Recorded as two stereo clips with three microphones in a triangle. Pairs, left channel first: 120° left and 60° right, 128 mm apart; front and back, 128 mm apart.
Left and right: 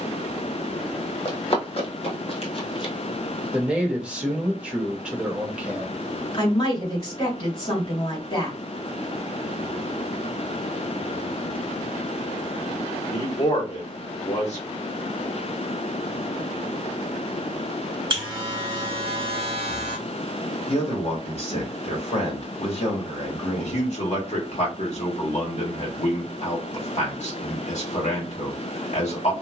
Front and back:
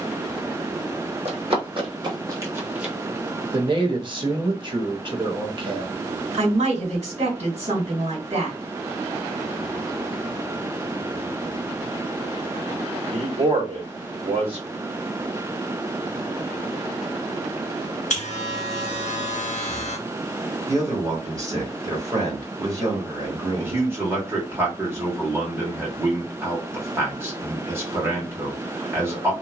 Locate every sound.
1.2 s running footsteps: 155° left, 1.8 m; by 3.0 s 95° left, 1.1 m
3.5 s a man speaking: 140° right, 0.9 m
6.3 s a woman speaking: 160° left, 1.9 m
13.1 s a man speaking: 140° left, 1.5 m
18.1 s a buzzer: 10° right, 1.0 m
20.7 s a man speaking: 125° left, 1.8 m
23.6 s a man speaking: 110° left, 1.5 m